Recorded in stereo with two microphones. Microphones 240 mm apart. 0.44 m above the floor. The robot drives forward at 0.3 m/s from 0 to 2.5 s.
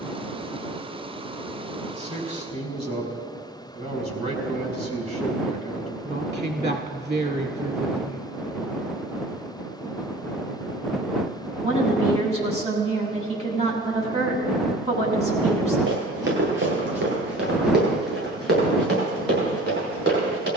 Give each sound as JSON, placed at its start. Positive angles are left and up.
{"t": 1.8, "sound": "a man speaking", "side_deg": -30, "distance_m": 3.5}
{"t": 6.0, "sound": "a woman speaking", "side_deg": -30, "distance_m": 0.9}
{"t": 11.6, "sound": "a woman speaking", "side_deg": -25, "distance_m": 4.5}
{"t": 15.9, "sound": "running footsteps", "side_deg": -50, "distance_m": 6.0}